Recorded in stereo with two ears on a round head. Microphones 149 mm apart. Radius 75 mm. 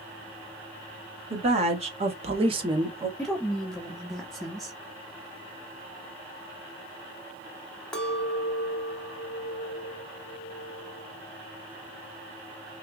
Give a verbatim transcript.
The badge of policeman. Oh, I don't mean the one in that sense.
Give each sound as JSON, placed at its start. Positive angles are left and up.
{"t": 1.3, "sound": "a woman speaking", "side_deg": -35, "distance_m": 1.5}
{"t": 3.2, "sound": "a woman speaking", "side_deg": 0, "distance_m": 0.9}
{"t": 7.9, "sound": "a clink", "side_deg": 5, "distance_m": 0.9}